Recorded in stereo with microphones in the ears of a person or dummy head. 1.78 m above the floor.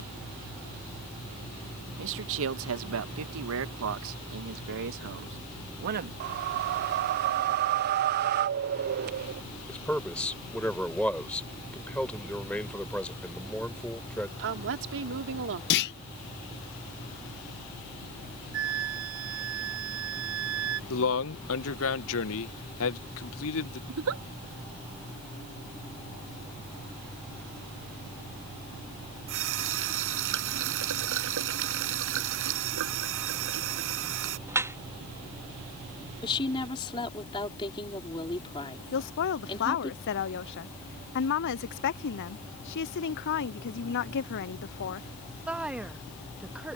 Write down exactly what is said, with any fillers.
Mister Childs has about fifty rare clocks in his various homes. One of His purpose, whatever it was, compelled him to remain for the present in the mournful, dread... Um, let's be moving along. The long underground journey had completed the... But she never slept without thinking of Willie Price. You'll spoil the and flowers, said Alyosha. And Mama is expecting them. She is sitting crying because you would not give her any before. Fire! The curtain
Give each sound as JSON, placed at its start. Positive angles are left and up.
{"t": 2.0, "sound": "a man speaking", "side_deg": -65}
{"t": 6.2, "sound": "a whoosh", "side_deg": -50}
{"t": 9.7, "sound": "a man speaking", "side_deg": 10}
{"t": 14.4, "sound": "a woman speaking", "side_deg": -65}
{"t": 15.7, "sound": "a clunk", "side_deg": 60}
{"t": 18.5, "sound": "a flute", "side_deg": -75}
{"t": 20.9, "sound": "a man speaking", "side_deg": 80}
{"t": 23.9, "sound": "a giggle", "side_deg": -80}
{"t": 29.3, "sound": "a running tap", "side_deg": -70}
{"t": 34.5, "sound": "dripping", "side_deg": -15}
{"t": 36.2, "sound": "a woman speaking", "side_deg": 30}
{"t": 38.9, "sound": "a woman speaking", "side_deg": 55}
{"t": 45.5, "sound": "a woman speaking", "side_deg": -5}